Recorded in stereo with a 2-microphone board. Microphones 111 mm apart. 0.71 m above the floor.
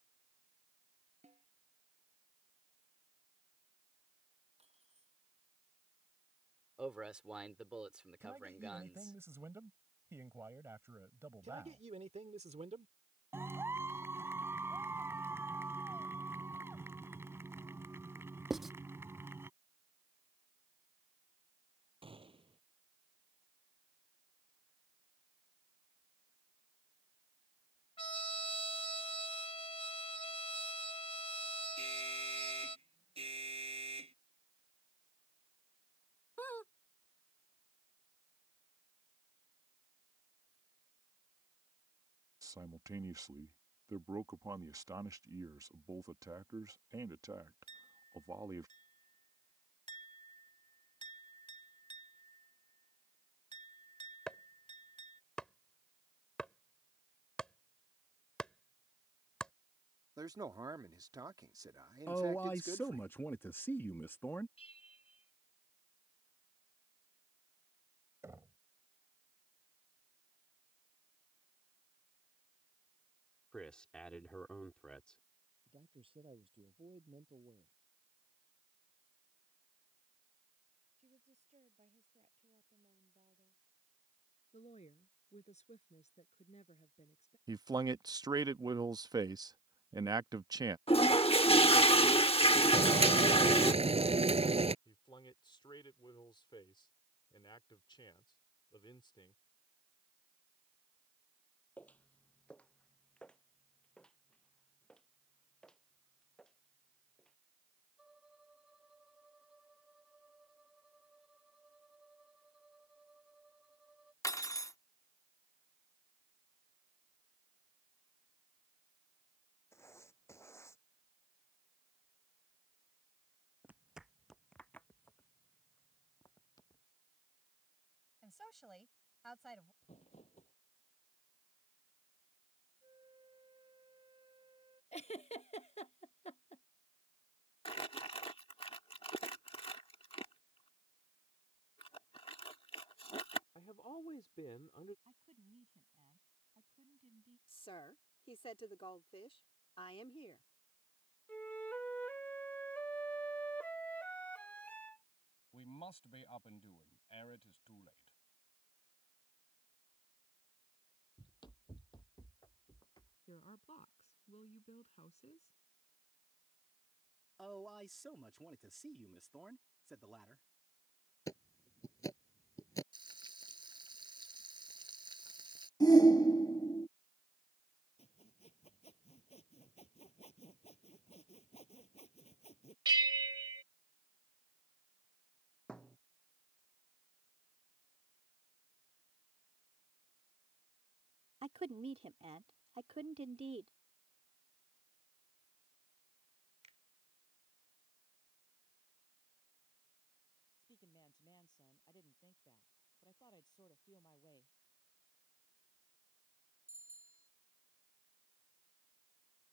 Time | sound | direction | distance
1.2 | a snare drum | 85° right | ?
4.6 | cutlery clinking | 70° right (ahead or behind) | ?
6.8 | a man speaking | 10° right (ahead or behind) | ?
8.2 | a man speaking | 20° right (ahead or behind) | ?
11.4 | a man speaking | 75° right (ahead or behind) | ?
13.3 | a clap | 20° right (ahead or behind) | ?
18.5 | writing | 5° right (ahead or behind) | ?
22.0 | a gunshot | 55° right (ahead or behind) | ?
28.0 | a trumpet | 55° left (ahead or behind) | ?
31.8 | an alarm | 60° right (ahead or behind) | ?
36.4 | a squeak | 15° left (ahead or behind) | ?
42.4 | a man speaking | 30° right (ahead or behind) | ?
47.7 | a clink | 45° left (ahead or behind) | ?
54.3 | chopping | 10° left (ahead or behind) | ?
60.2 | a man speaking | 35° right (ahead or behind) | ?
62.1 | a man speaking | 20° left (ahead or behind) | ?
64.6 | a bell | 60° left (ahead or behind) | ?
68.2 | knocking | 25° right (ahead or behind) | ?
73.5 | a man speaking | 10° left (ahead or behind) | ?
75.7 | a man speaking | 55° right (ahead or behind) | ?
81.0 | a woman speaking | 85° right | ?
84.5 | a woman speaking | 85° left | ?
87.5 | a man speaking | 35° right (ahead or behind) | ?
90.9 | a toilet flushing | 60° left (ahead or behind) | ?
92.7 | boiling | 65° right (ahead or behind) | ?
94.8 | a man speaking | 45° left (ahead or behind) | ?
101.8 | footsteps | 15° left (ahead or behind) | ?
108.0 | a violin | 5° right (ahead or behind) | ?
114.2 | cutlery clinking | 30° left (ahead or behind) | ?
119.7 | writing | 25° left (ahead or behind) | ?
123.6 | footsteps | 15° right (ahead or behind) | ?
128.2 | a woman speaking | centre (ahead or behind) | ?
129.8 | crumpling | 85° left | ?
132.8 | a flute | 50° right (ahead or behind) | ?
134.9 | a giggle | 75° left (ahead or behind) | ?
137.7 | crumpling | 60° left (ahead or behind) | ?
143.6 | a man speaking | 70° left (ahead or behind) | ?
145.1 | a woman speaking | 75° right (ahead or behind) | ?
147.5 | a woman speaking | 50° left (ahead or behind) | ?
151.3 | a flute | 15° left (ahead or behind) | ?
155.5 | a man speaking | 65° left (ahead or behind) | ?
161.2 | running footsteps | 40° left (ahead or behind) | ?
163.3 | a woman speaking | 80° left | ?
167.4 | a man speaking | centre (ahead or behind) | ?
171.3 | ticking | 30° left (ahead or behind) | ?
172.9 | frying | 45° right (ahead or behind) | ?
175.8 | a shout | 35° left (ahead or behind) | ?
178.0 | sawing | 70° left (ahead or behind) | ?
182.8 | a bell | 40° right (ahead or behind) | ?
185.7 | a thud | 10° left (ahead or behind) | ?
191.4 | a woman speaking | 65° right (ahead or behind) | ?
196.6 | a finger snap | 70° right (ahead or behind) | ?
200.6 | a man speaking | 40° left (ahead or behind) | ?
206.7 | a bicycle bell | 80° left | ?